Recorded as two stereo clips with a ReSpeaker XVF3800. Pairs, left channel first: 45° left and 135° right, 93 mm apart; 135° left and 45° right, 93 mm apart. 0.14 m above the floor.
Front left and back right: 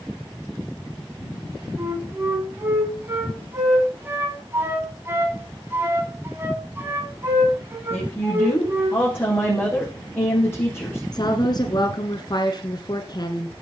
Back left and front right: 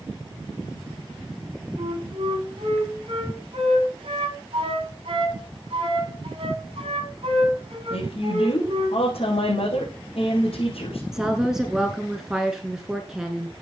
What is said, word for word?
If you do, I'll tell my mother and the teachers. Salvos of welcome were fired from the Fort Cannon.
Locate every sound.
1.8 s a flute: 70° right, 6.5 m
7.9 s a woman speaking: 115° left, 5.5 m
11.1 s a woman speaking: 40° left, 1.6 m